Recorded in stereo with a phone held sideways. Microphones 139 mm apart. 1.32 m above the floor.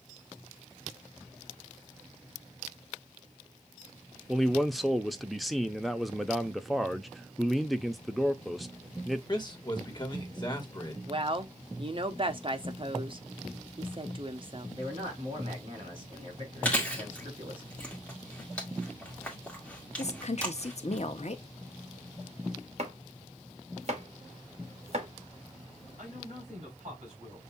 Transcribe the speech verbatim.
Only one soul was to be seen, and that was Madame Defarge, who leaned against the doorpost. Knit- Chris was becoming exasperated. Well, you know best, I suppose, he said to himself. They were not more magnanimous in their victory than scrupulous. This country suits me all right. I know nothing of Papa's will.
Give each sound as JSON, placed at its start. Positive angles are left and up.
{"t": 4.3, "sound": "a man speaking", "side_deg": 0, "distance_m": 0.5}
{"t": 9.3, "sound": "a man speaking", "side_deg": 30, "distance_m": 1.5}
{"t": 11.1, "sound": "a woman speaking", "side_deg": -40, "distance_m": 0.8}
{"t": 14.8, "sound": "a man speaking", "side_deg": -40, "distance_m": 3.0}
{"t": 16.6, "sound": "chewing", "side_deg": 10, "distance_m": 1.6}
{"t": 20.0, "sound": "a woman speaking", "side_deg": 55, "distance_m": 0.6}
{"t": 22.8, "sound": "chopping", "side_deg": -50, "distance_m": 1.1}
{"t": 26.0, "sound": "a man speaking", "side_deg": -55, "distance_m": 3.5}